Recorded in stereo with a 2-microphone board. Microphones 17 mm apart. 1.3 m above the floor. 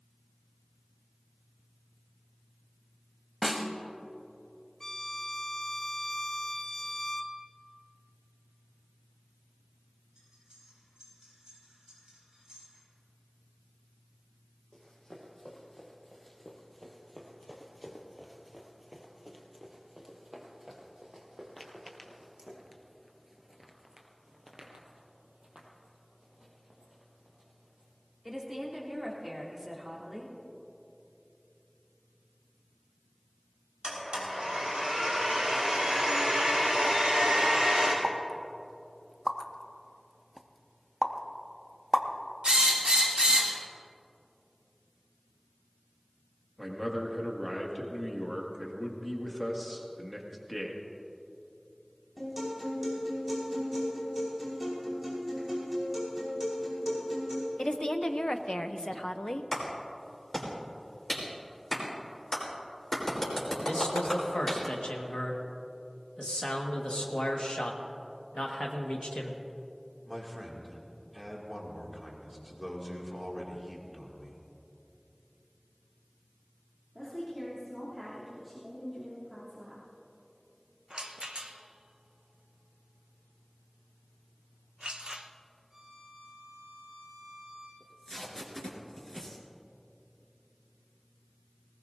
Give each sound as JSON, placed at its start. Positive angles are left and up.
{"t": 3.4, "sound": "a snare drum", "side_deg": 0, "distance_m": 1.3}
{"t": 4.8, "sound": "a violin", "side_deg": 15, "distance_m": 0.8}
{"t": 10.2, "sound": "cutlery clinking", "side_deg": -45, "distance_m": 5.5}
{"t": 14.7, "sound": "running footsteps", "side_deg": 50, "distance_m": 3.0}
{"t": 21.6, "sound": "footsteps", "side_deg": 20, "distance_m": 1.9}
{"t": 28.2, "sound": "a woman speaking", "side_deg": -35, "distance_m": 2.5}
{"t": 33.8, "sound": "a blender", "side_deg": -65, "distance_m": 3.5}
{"t": 38.0, "sound": "a pop", "side_deg": -10, "distance_m": 0.8}
{"t": 42.4, "sound": "a drill", "side_deg": -65, "distance_m": 2.5}
{"t": 46.6, "sound": "a man speaking", "side_deg": -15, "distance_m": 2.0}
{"t": 52.2, "sound": "a guitar", "side_deg": -10, "distance_m": 5.5}
{"t": 57.6, "sound": "a woman speaking", "side_deg": 50, "distance_m": 0.7}
{"t": 59.5, "sound": "a clap", "side_deg": 20, "distance_m": 4.0}
{"t": 63.7, "sound": "a man speaking", "side_deg": 75, "distance_m": 1.6}
{"t": 70.0, "sound": "a man speaking", "side_deg": -25, "distance_m": 2.5}
{"t": 77.0, "sound": "a woman speaking", "side_deg": 10, "distance_m": 3.0}
{"t": 80.9, "sound": "a rattle", "side_deg": -65, "distance_m": 0.7}
{"t": 85.7, "sound": "a violin", "side_deg": -30, "distance_m": 6.0}
{"t": 87.8, "sound": "tape being pulled", "side_deg": 30, "distance_m": 3.0}